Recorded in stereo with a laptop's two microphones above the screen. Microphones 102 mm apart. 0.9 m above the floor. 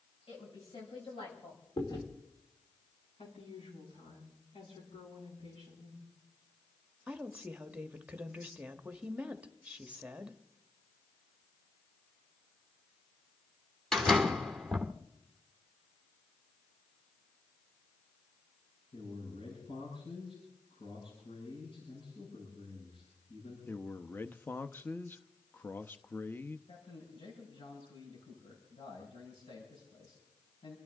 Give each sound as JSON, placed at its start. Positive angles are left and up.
{"t": 0.3, "sound": "a woman speaking", "side_deg": 55, "distance_m": 6.5}
{"t": 1.8, "sound": "chewing", "side_deg": 40, "distance_m": 2.5}
{"t": 3.2, "sound": "a woman speaking", "side_deg": 85, "distance_m": 10.0}
{"t": 7.1, "sound": "a woman speaking", "side_deg": -10, "distance_m": 1.5}
{"t": 13.9, "sound": "a door slam", "side_deg": 5, "distance_m": 1.8}
{"t": 18.9, "sound": "a man speaking", "side_deg": 75, "distance_m": 9.0}
{"t": 23.7, "sound": "a man speaking", "side_deg": 20, "distance_m": 0.9}
{"t": 26.7, "sound": "a man speaking", "side_deg": 70, "distance_m": 6.0}